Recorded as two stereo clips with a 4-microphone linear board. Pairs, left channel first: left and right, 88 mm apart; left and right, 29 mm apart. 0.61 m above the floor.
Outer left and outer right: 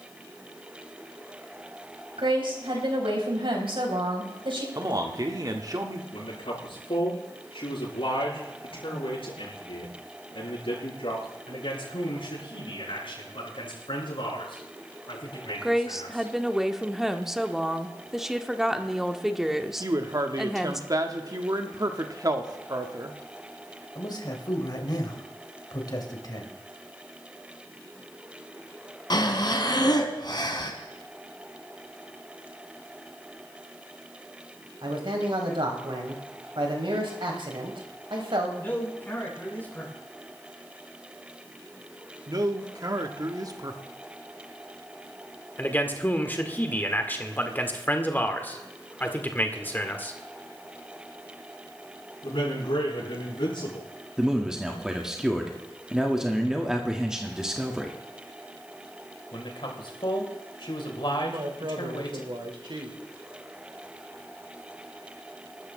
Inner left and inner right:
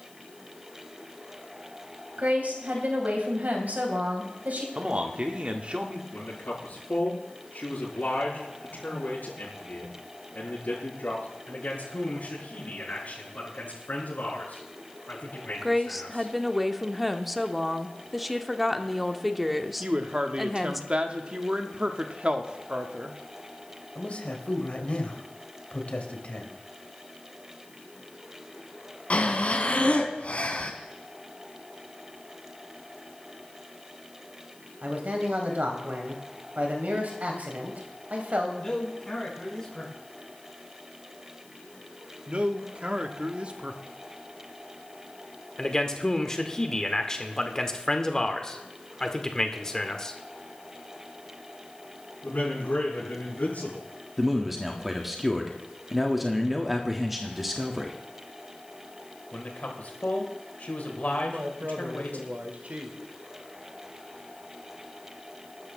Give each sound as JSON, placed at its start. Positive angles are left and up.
{"t": 2.2, "sound": "a woman speaking", "side_deg": -75, "distance_m": 4.0}
{"t": 4.8, "sound": "a man speaking", "side_deg": -45, "distance_m": 1.6}
{"t": 6.1, "sound": "a man speaking", "side_deg": 80, "distance_m": 8.0}
{"t": 11.5, "sound": "a man speaking", "side_deg": 75, "distance_m": 7.0}
{"t": 15.6, "sound": "a woman speaking", "side_deg": -5, "distance_m": 1.1}
{"t": 19.8, "sound": "a woman speaking", "side_deg": -45, "distance_m": 1.4}
{"t": 23.9, "sound": "a man speaking", "side_deg": 50, "distance_m": 2.5}
{"t": 29.1, "sound": "breathing", "side_deg": 55, "distance_m": 1.8}
{"t": 34.8, "sound": "a man speaking", "side_deg": -65, "distance_m": 3.5}
{"t": 38.6, "sound": "a man speaking", "side_deg": 25, "distance_m": 6.0}
{"t": 42.3, "sound": "a man speaking", "side_deg": -45, "distance_m": 1.3}
{"t": 45.6, "sound": "a man speaking", "side_deg": 20, "distance_m": 1.7}
{"t": 52.2, "sound": "a man speaking", "side_deg": 70, "distance_m": 6.0}
{"t": 54.2, "sound": "a man speaking", "side_deg": -5, "distance_m": 1.5}
{"t": 59.3, "sound": "a man speaking", "side_deg": 65, "distance_m": 3.5}
{"t": 61.3, "sound": "a woman speaking", "side_deg": -60, "distance_m": 2.0}